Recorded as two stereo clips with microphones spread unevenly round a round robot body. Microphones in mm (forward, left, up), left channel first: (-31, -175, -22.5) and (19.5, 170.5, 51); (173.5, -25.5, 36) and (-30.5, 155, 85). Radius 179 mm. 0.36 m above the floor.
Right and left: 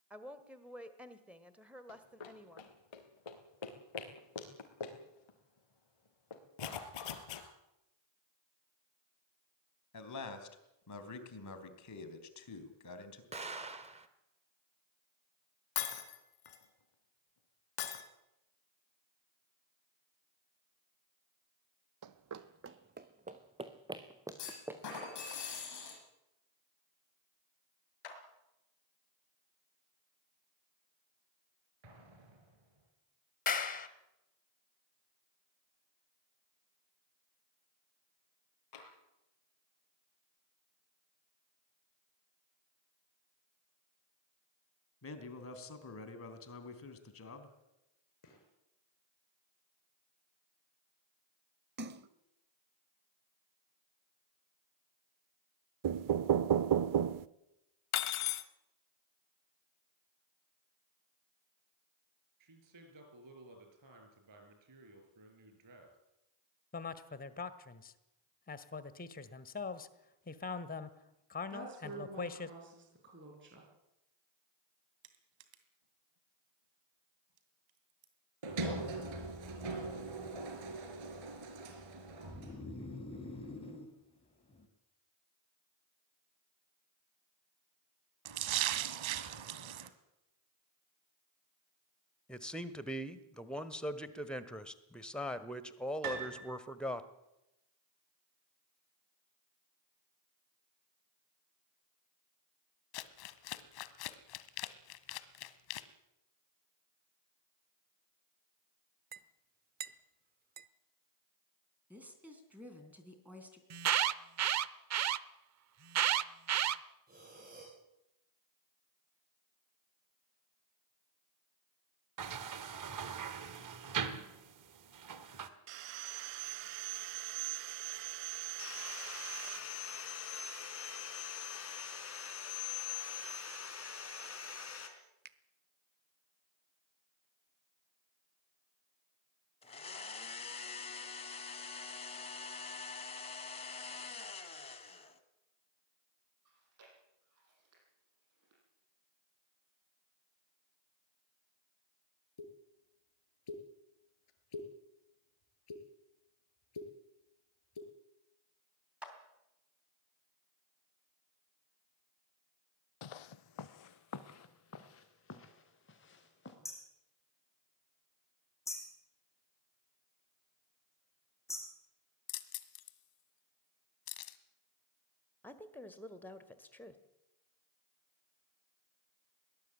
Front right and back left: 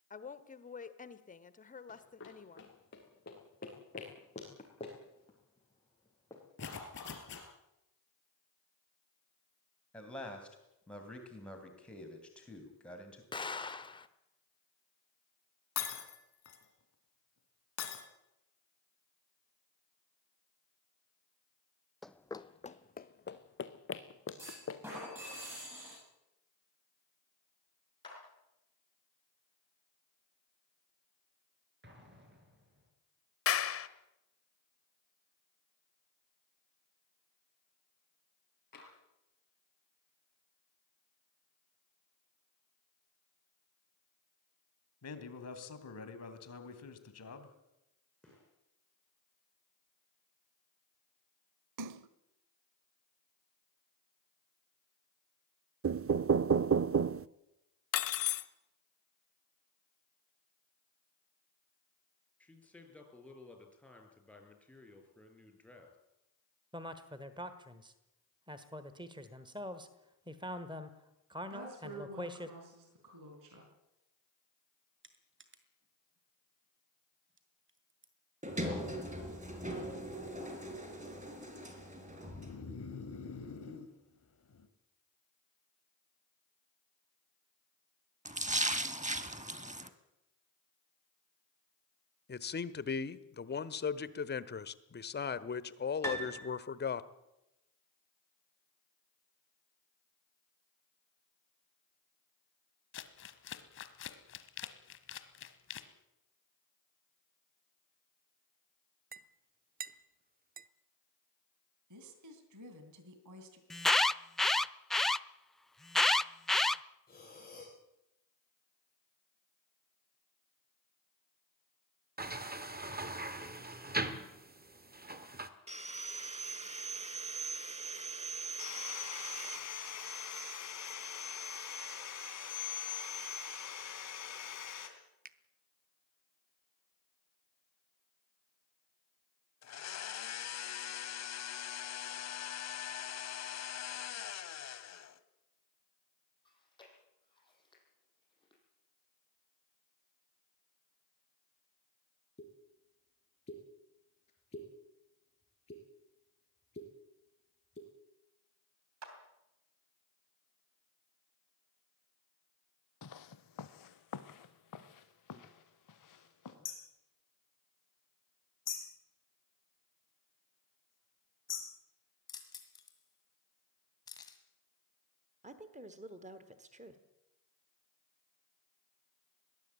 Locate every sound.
0.1 s a woman speaking: 20° right, 1.5 m
1.9 s running footsteps: 95° right, 4 m; by 6.4 s 125° right, 5 m
6.6 s a zipper: 100° right, 2.5 m
9.9 s a man speaking: 125° right, 3 m
13.3 s an explosion: 5° left, 1.3 m
15.8 s breaking glass: 80° right, 2.5 m
22.0 s running footsteps: 50° left, 1.1 m; by 24.8 s straight ahead, 3 m
24.4 s a clunk: 140° right, 8.5 m
28.0 s a clap: 115° right, 4.5 m
31.8 s an explosion: 90° left, 6 m
33.5 s a clap: 40° right, 1.3 m
38.7 s tapping: 105° right, 4.5 m
45.0 s a man speaking: 55° right, 3 m
48.2 s a gunshot: 130° right, 7 m
51.8 s a splash: 150° left, 0.8 m
55.8 s knocking: 105° left, 0.6 m
57.9 s cutlery clinking: 65° right, 0.9 m
62.4 s a man speaking: 45° left, 6 m
66.7 s a man speaking: 140° right, 1.4 m
71.5 s a woman speaking: 145° left, 6 m
75.0 s crushing: 90° left, 2.5 m
78.4 s a sliding door: 75° left, 4.5 m
82.2 s snoring: 30° right, 2.5 m
88.2 s a splash: 70° left, 1.7 m
92.3 s a man speaking: 25° right, 1.2 m
96.0 s a piano: 35° left, 4 m
102.9 s crumpling: 85° right, 1.3 m
109.1 s a clink: 130° left, 0.8 m
111.9 s a woman speaking: 170° left, 3 m
113.7 s an alarm: 35° left, 0.7 m
117.1 s breathing: 15° left, 9 m
122.2 s a sliding door: 90° left, 1.8 m
125.7 s sawing: 70° left, 1.1 m
128.6 s sawing: 50° right, 3.5 m
135.2 s a finger snap: 125° left, 0.9 m
139.6 s a blender: 30° right, 1.4 m
146.4 s chewing: 30° left, 7.5 m
152.4 s a pop: 110° right, 4 m
159.0 s a clap: 175° left, 3 m
163.0 s footsteps: 90° right, 0.8 m; by 166.6 s 35° right, 4 m
166.7 s hammering: 15° right, 5.5 m
172.3 s keys jangling: 115° right, 1.6 m
175.4 s a woman speaking: 160° right, 1.5 m